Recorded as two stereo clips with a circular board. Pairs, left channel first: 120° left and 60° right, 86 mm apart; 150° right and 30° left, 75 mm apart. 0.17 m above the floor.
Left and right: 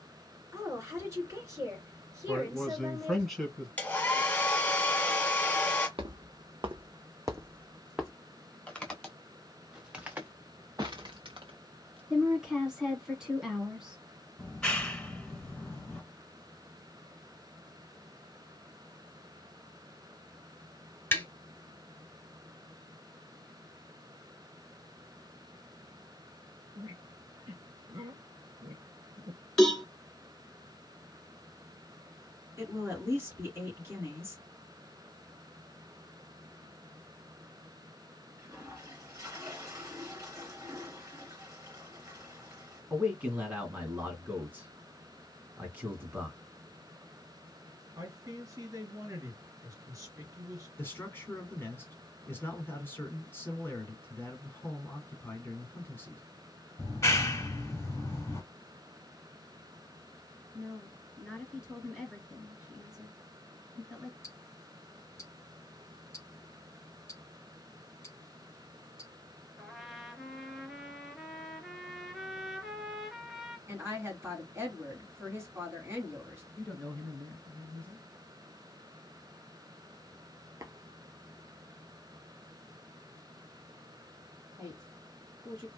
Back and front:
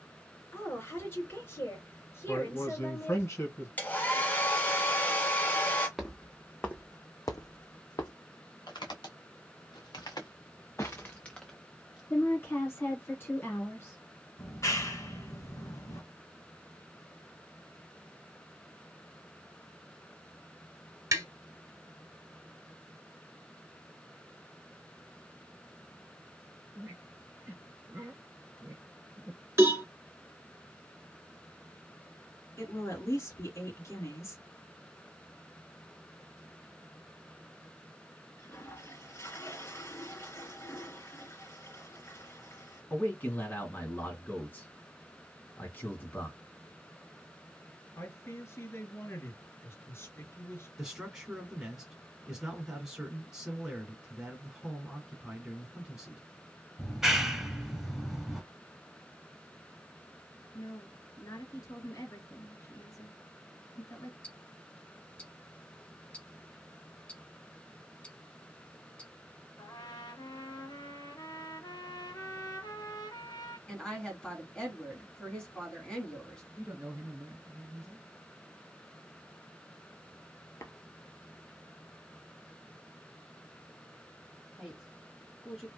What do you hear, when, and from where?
0.5 s a woman speaking: 105° right, 2.5 m
2.3 s a man speaking: 150° right, 1.7 m
3.8 s a hair dryer: 175° left, 1.4 m
6.0 s footsteps: 60° right, 1.0 m; by 8.1 s 150° right, 1.0 m
8.7 s footsteps: 160° right, 1.9 m; by 12.0 s 50° right, 1.2 m
12.1 s a woman speaking: 135° right, 1.5 m
14.4 s a clap: 165° right, 1.8 m
21.1 s tapping: 60° left, 1.1 m
26.8 s a squeak: 35° right, 0.9 m
29.6 s a cowbell: 35° left, 1.5 m
32.6 s a woman speaking: 115° right, 2.5 m
38.4 s a toilet flushing: 100° right, 2.5 m
42.9 s a man speaking: 115° right, 1.5 m
48.0 s a man speaking: 105° right, 2.5 m
50.8 s a man speaking: 100° left, 1.8 m
56.8 s a clap: 105° left, 1.1 m
60.5 s a woman speaking: 145° right, 2 m
64.2 s ticking: 145° left, 0.8 m
69.6 s a trumpet: 145° right, 0.8 m
73.7 s a woman speaking: 85° right, 1.8 m
76.6 s a man speaking: 55° left, 1.3 m
80.6 s tapping: 105° right, 0.6 m
84.6 s a woman speaking: 60° right, 1.7 m